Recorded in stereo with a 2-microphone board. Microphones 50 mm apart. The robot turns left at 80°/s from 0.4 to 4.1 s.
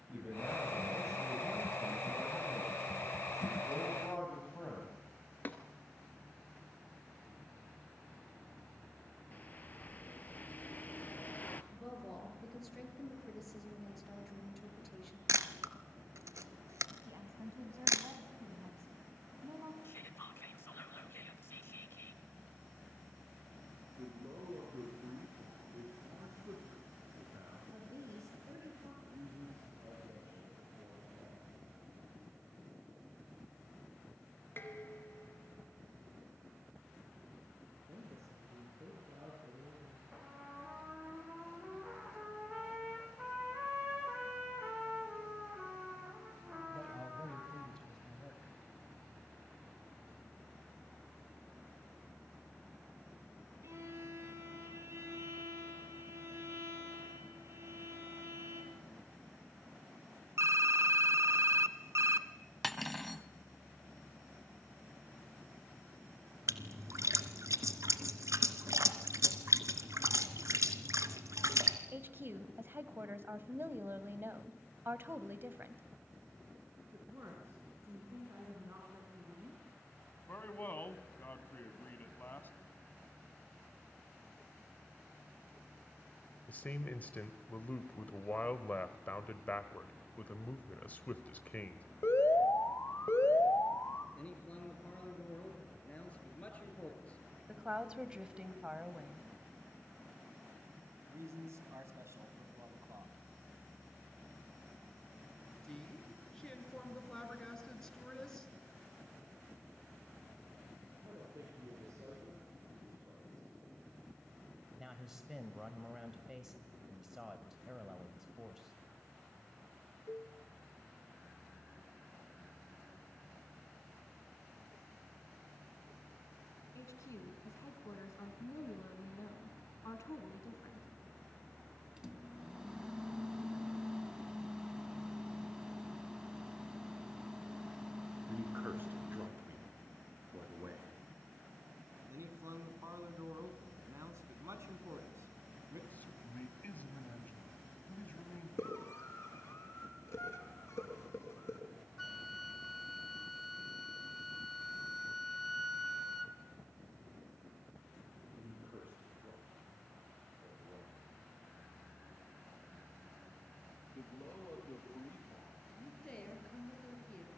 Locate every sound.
0.1 s a man speaking: 35° right, 8.5 m; by 4.9 s 30° left, 8.5 m
5.5 s tapping: 40° left (ahead or behind), 1.9 m
9.3 s a bird: 35° left (ahead or behind), 1.1 m
11.7 s a woman speaking: 5° left (ahead or behind), 8 m
15.3 s a camera shutter: 75° right (ahead or behind), 1.2 m
17.1 s a woman speaking: 65° right (ahead or behind), 3 m
19.8 s whispering: 50° left (ahead or behind), 1.9 m
24.0 s a man speaking: 80° right, 5.5 m
27.7 s a woman speaking: 80° right, 6.5 m
29.0 s a man speaking: 80° right, 7 m
34.6 s dishes clattering: 40° left (ahead or behind), 3 m
37.9 s a man speaking: 80° right, 6 m
40.1 s a trumpet: 25° right (ahead or behind), 8.5 m
46.7 s a man speaking: 15° left (ahead or behind), 2.5 m
53.6 s a violin: 55° right (ahead or behind), 5 m
60.4 s typing on a keyboard: 70° right (ahead or behind), 1.4 m
62.6 s cutlery clinking: centre (ahead or behind), 1.4 m
66.5 s a splash: 80° right, 1.5 m
71.9 s a woman speaking: 50° right (ahead or behind), 1.8 m
76.8 s a woman speaking: 55° right (ahead or behind), 5.5 m
80.3 s a man speaking: 40° left (ahead or behind), 2.5 m
86.5 s a man speaking: 30° left (ahead or behind), 1.2 m
92.0 s an alarm: 55° left (ahead or behind), 2 m
94.2 s a man speaking: 25° left (ahead or behind), 7 m
97.5 s a woman speaking: 20° right (ahead or behind), 2 m
101.1 s a man speaking: 65° right (ahead or behind), 2.5 m
105.6 s a woman speaking: 10° left (ahead or behind), 6 m
111.0 s a man speaking: 85° right, 8 m
114.8 s a man speaking: 10° right (ahead or behind), 1.9 m
120.1 s a cowbell: 55° left (ahead or behind), 4 m
126.8 s a woman speaking: 75° left (ahead or behind), 4 m
132.0 s a microwave: 15° right (ahead or behind), 2.5 m
138.3 s a man speaking: 40° right (ahead or behind), 4 m
142.1 s a man speaking: 65° right (ahead or behind), 3.5 m
145.9 s a man speaking: 30° left (ahead or behind), 2.5 m
148.6 s a scream: 60° left (ahead or behind), 6 m
152.0 s a flute: centre (ahead or behind), 1.9 m
158.4 s a man speaking: 35° right (ahead or behind), 8.5 m
163.9 s a man speaking: 35° left (ahead or behind), 6.5 m
165.7 s a man speaking: 20° left (ahead or behind), 8 m